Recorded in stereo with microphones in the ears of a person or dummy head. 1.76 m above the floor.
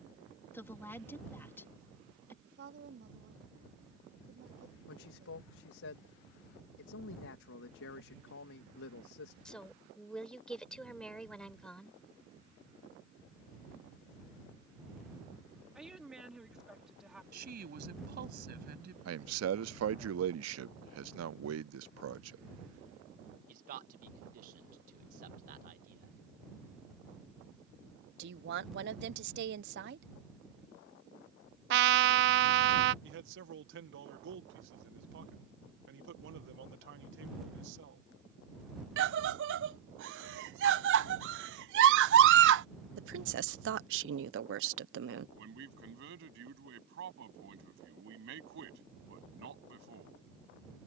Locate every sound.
0.5 s a woman speaking: 15° left (ahead or behind)
2.4 s a woman speaking: 60° right (ahead or behind)
4.9 s a man speaking: 65° left (ahead or behind)
9.4 s a woman speaking: 10° left (ahead or behind)
15.8 s a woman speaking: 10° right (ahead or behind)
17.3 s a woman speaking: 60° right (ahead or behind)
19.1 s a man speaking: 85° right
23.5 s a man speaking: 50° right (ahead or behind)
28.2 s a woman speaking: 55° right (ahead or behind)
31.7 s a trumpet: 60° right (ahead or behind)
33.0 s a man speaking: 70° right (ahead or behind)
39.0 s a scream: 65° right (ahead or behind)
43.0 s a woman speaking: 70° right (ahead or behind)
45.4 s a man speaking: 70° right (ahead or behind)